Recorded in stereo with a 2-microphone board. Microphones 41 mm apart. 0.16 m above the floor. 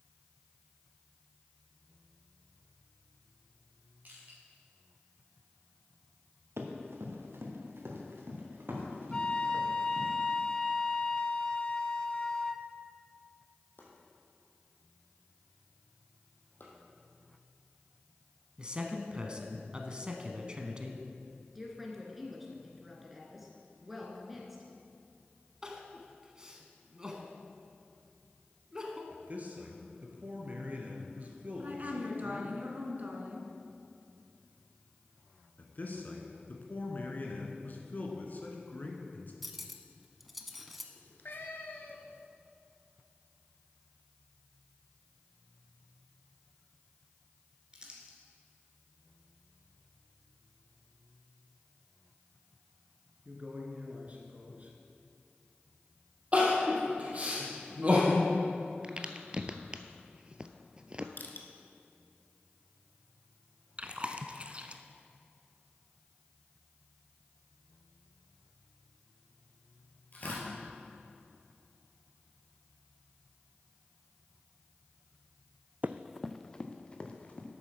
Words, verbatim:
The second person of the secular Trinity. Dear friend to an Englishman, interrupted Abbess. Well commenced. No. No. At this sight, the poor marionette was filled with... I am your darling, your own darling. At this sight, the poor marionette was filled with such great... You're going now, I suppose. No.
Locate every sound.
4.0 s crushing: 40° right (ahead or behind), 4.5 m
6.6 s running footsteps: 85° right, 2.5 m; by 10.1 s 50° right (ahead or behind), 6 m
9.1 s a flute: 20° left (ahead or behind), 0.6 m
13.8 s chopping: 55° left (ahead or behind), 2.5 m
18.6 s a man speaking: 25° right (ahead or behind), 1.1 m
21.6 s a woman speaking: 5° right (ahead or behind), 2 m
25.6 s crying: 20° right (ahead or behind), 1.2 m
29.1 s a man speaking: 40° right (ahead or behind), 2 m
31.6 s a woman speaking: 45° right (ahead or behind), 2.0 m
35.6 s a man speaking: 45° left (ahead or behind), 1.8 m
39.4 s cutlery clinking: 5° right (ahead or behind), 0.9 m
41.0 s a cat meowing: 60° left (ahead or behind), 1.1 m
47.7 s crumpling: 20° right (ahead or behind), 2 m
53.2 s a man speaking: 35° right (ahead or behind), 2.0 m
56.3 s crying: 35° right (ahead or behind), 3 m
58.8 s a crack: 25° right (ahead or behind), 0.7 m
61.2 s crushing: 55° left (ahead or behind), 1.1 m
63.8 s chewing: 30° right (ahead or behind), 0.7 m
70.1 s tearing paper: 40° left (ahead or behind), 3.5 m
75.8 s running footsteps: 40° right (ahead or behind), 0.5 m; by 77.5 s 35° left (ahead or behind), 2 m